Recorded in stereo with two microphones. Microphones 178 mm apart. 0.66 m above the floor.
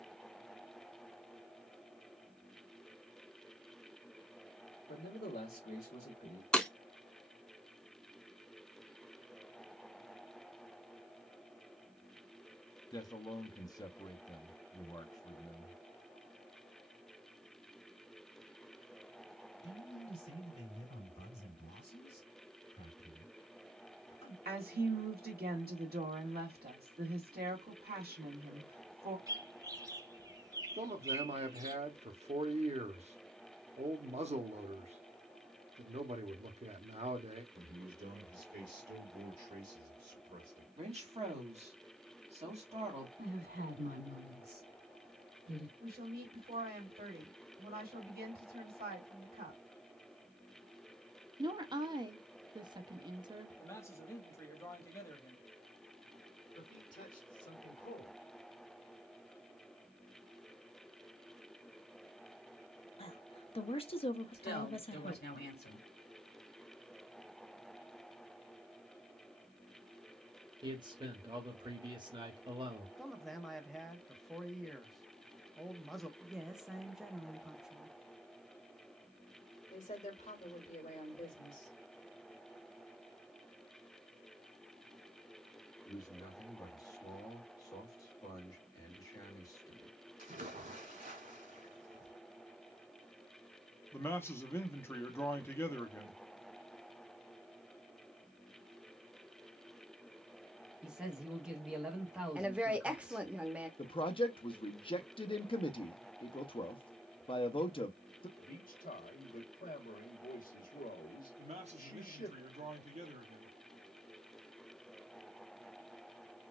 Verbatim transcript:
But nevertheless, Grace was okay. Death alone can separate them, remarked Friedman. Do you mean to say that they live on buds and blossoms? cried Peter. As he moved again to the door and left us, the hysterical passion in him for... Some of them I have had for forty years. Old muzzle loaders that nobody would look at nowadays. When he was done, his face still bore traces of suppressed anger. Wrench froze, so startled. I have had my moments. Did it? We shall meet before I am thirty, when I shall begin to turn aside from the cup. Nor I, the second answered. The masses of infantry are drawing together again. Her feet touched something cold. The worst is over with. Still, all of us. There was hope. No answer. He had spent all the previous night alone. Some of them I have had for forty years. Old muzzle. Yes, I am generally punctual. They said their papa would be away on business. It was nothing but a small, soft sponge and a chamois stool. The masses of infantry are drawing together again. He says he will give me eleven thousand. And a very excellent young man. The project was rejected in committee, April twelfth, by a vote of... Th- and each time the clamoring voices rose... The masses of infantry are drawing together again.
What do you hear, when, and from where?
4.9 s a man speaking: 60° left (ahead or behind), 1.1 m; by 6.4 s 30° left (ahead or behind), 1.3 m
6.5 s breaking glass: 5° left (ahead or behind), 0.6 m
12.9 s a man speaking: 20° left (ahead or behind), 0.5 m
19.6 s a man speaking: 35° left (ahead or behind), 2 m
24.4 s a woman speaking: 60° right (ahead or behind), 1.6 m
29.3 s a bird: 20° right (ahead or behind), 0.6 m
30.8 s a man speaking: 40° right (ahead or behind), 0.9 m
37.5 s a man speaking: 60° right (ahead or behind), 1.7 m
40.8 s a woman speaking: 40° right (ahead or behind), 1.3 m
43.2 s a woman speaking: 65° right (ahead or behind), 2 m
45.8 s a woman speaking: 60° right (ahead or behind), 2 m
51.4 s a woman speaking: 25° right (ahead or behind), 0.5 m
53.6 s a man speaking: 15° left (ahead or behind), 1.0 m
56.5 s a man speaking: 45° left (ahead or behind), 2 m
63.0 s a woman speaking: 30° left (ahead or behind), 0.6 m
64.3 s a woman speaking: 70° left (ahead or behind), 1.8 m
70.6 s a man speaking: 25° right (ahead or behind), 1.0 m
73.0 s a man speaking: centre (ahead or behind), 0.7 m
76.2 s a woman speaking: 5° right (ahead or behind), 0.6 m
79.7 s a woman speaking: 45° left (ahead or behind), 1.8 m
85.8 s a man speaking: 20° left (ahead or behind), 1.4 m
90.2 s a splash: 50° right (ahead or behind), 1.2 m
93.9 s a man speaking: 15° left (ahead or behind), 0.7 m
100.8 s a man speaking: 5° right (ahead or behind), 0.9 m
102.3 s a woman speaking: 5° right (ahead or behind), 0.7 m
103.8 s a man speaking: 30° left (ahead or behind), 0.5 m
108.4 s a man speaking: 50° left (ahead or behind), 1.2 m
111.4 s a man speaking: 40° right (ahead or behind), 1.2 m